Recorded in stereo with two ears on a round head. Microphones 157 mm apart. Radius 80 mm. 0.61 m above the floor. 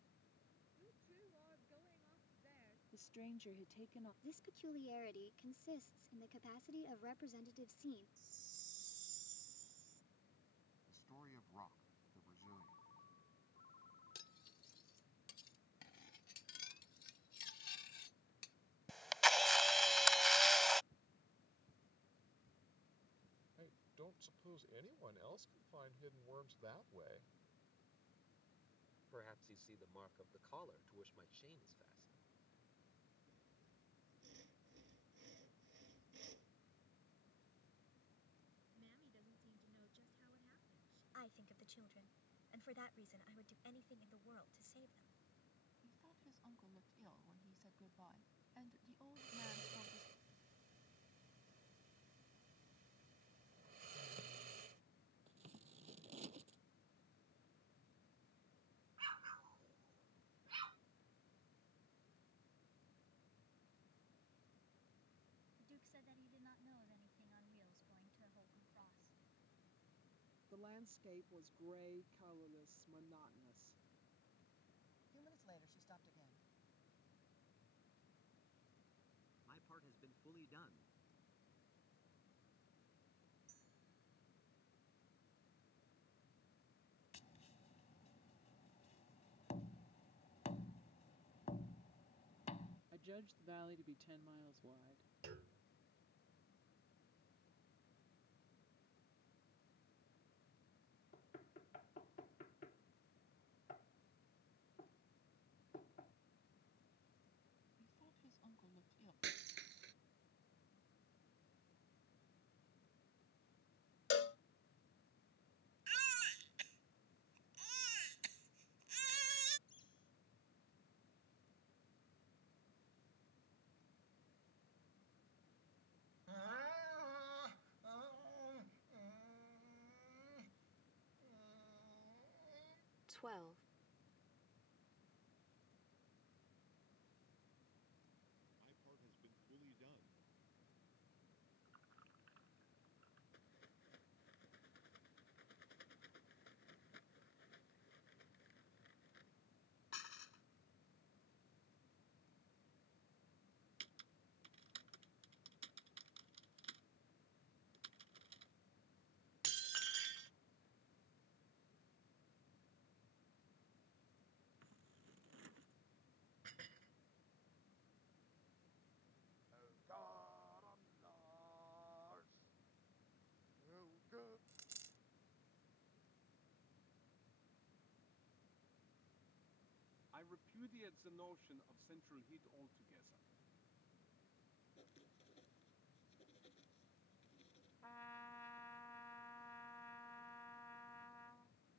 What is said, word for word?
The stranger had taken off. This peculiarity consists in the capacity of representative scene. The story of Rock, the Brazilian. I don't suppose anyone else can find hidden worms that way. Perhaps you see the mark of the collar to which my chain is fastened. Mammy doesn't seem to know just how it happened. I think of the children, and for that reason I would do anything in the world to save them. He thought his uncle looked ill when he said goodbye, and the old man felt his... The Duke said that he did not know of anything on wheels going to Holcombe Cross. The landscape was gray, colorless, monotonous. A few minutes later, she stopped again. My part has been fully done. I judged the valley to be ten miles wide. He thought his uncle looked ill. Twelve. My part has been fully done. Oh God, I'm lost. Oh God. I repudiate the notion of central heat altogether.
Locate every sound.
0.8 s a woman speaking: 10° right (ahead or behind)
2.9 s a woman speaking: 40° left (ahead or behind)
4.2 s a woman speaking: 50° left (ahead or behind)
8.2 s a chime: 70° right (ahead or behind)
10.9 s a man speaking: 20° left (ahead or behind)
12.4 s a ringtone: 40° left (ahead or behind)
14.2 s cutlery clinking: 55° left (ahead or behind)
18.9 s a camera shutter: centre (ahead or behind)
20.9 s footsteps: 20° right (ahead or behind); by 23.4 s 40° right (ahead or behind)
23.6 s a man speaking: 30° right (ahead or behind)
29.1 s a man speaking: 5° left (ahead or behind)
33.3 s sawing: 75° right (ahead or behind)
38.8 s a woman speaking: 65° right (ahead or behind)
41.1 s a woman speaking: 75° left (ahead or behind)
45.8 s a woman speaking: centre (ahead or behind)
49.2 s snoring: 50° right (ahead or behind)
55.3 s scissors: 40° right (ahead or behind)
59.0 s an explosion: 30° right (ahead or behind)
65.6 s a woman speaking: 60° right (ahead or behind)
70.5 s a woman speaking: 30° right (ahead or behind)
75.1 s a man speaking: 25° left (ahead or behind)
79.5 s a man speaking: 15° left (ahead or behind)
83.5 s a bell: 55° right (ahead or behind)
87.1 s tapping: 40° left (ahead or behind)
92.9 s a woman speaking: 30° right (ahead or behind)
95.2 s a clunk: 65° right (ahead or behind)
101.1 s knocking: 45° left (ahead or behind)
107.8 s a woman speaking: 40° left (ahead or behind)
109.2 s breaking glass: 65° right (ahead or behind)
114.1 s a cowbell: 65° left (ahead or behind)
115.9 s a baby crying: 40° right (ahead or behind)
119.7 s a bird: 25° left (ahead or behind)
126.3 s crying: 80° right
133.1 s a woman speaking: 5° right (ahead or behind)
138.6 s a man speaking: 85° right
141.7 s keys jangling: 80° right
143.3 s a rattle: 60° left (ahead or behind)
149.9 s dishes clattering: 80° left
153.8 s typing on a keyboard: 35° right (ahead or behind)
159.4 s dishes clattering: 75° right (ahead or behind)
164.6 s scissors: 90° right
166.4 s dishes clattering: 45° right (ahead or behind)
169.5 s singing: 10° right (ahead or behind)
174.5 s a dropped coin: 15° right (ahead or behind)
180.1 s a man speaking: 10° right (ahead or behind)
184.8 s writing: 35° left (ahead or behind)
187.8 s a trumpet: 15° left (ahead or behind)